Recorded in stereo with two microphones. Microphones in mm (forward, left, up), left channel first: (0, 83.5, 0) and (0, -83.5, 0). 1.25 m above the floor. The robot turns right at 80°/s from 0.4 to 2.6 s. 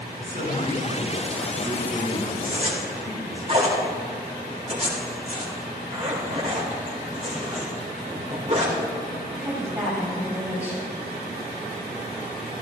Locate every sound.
0.2 s a man speaking: 80° right, 4.5 m; by 3.5 s 95° left, 4.5 m
2.5 s a zipper: 50° right (ahead or behind), 2 m; by 8.8 s 40° right (ahead or behind), 2 m
9.3 s a woman speaking: 15° right (ahead or behind), 4.5 m